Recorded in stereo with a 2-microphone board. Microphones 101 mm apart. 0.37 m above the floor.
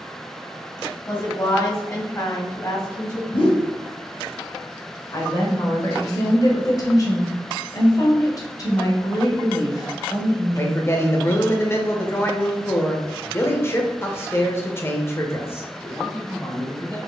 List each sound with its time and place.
1.1 s a woman speaking: 30° left (ahead or behind), 2.0 m
3.3 s a whoosh: 60° left (ahead or behind), 0.9 m
5.1 s a woman speaking: 35° left (ahead or behind), 1.3 m
10.6 s a man speaking: 25° left (ahead or behind), 0.8 m
15.8 s a man speaking: 10° left (ahead or behind), 2.0 m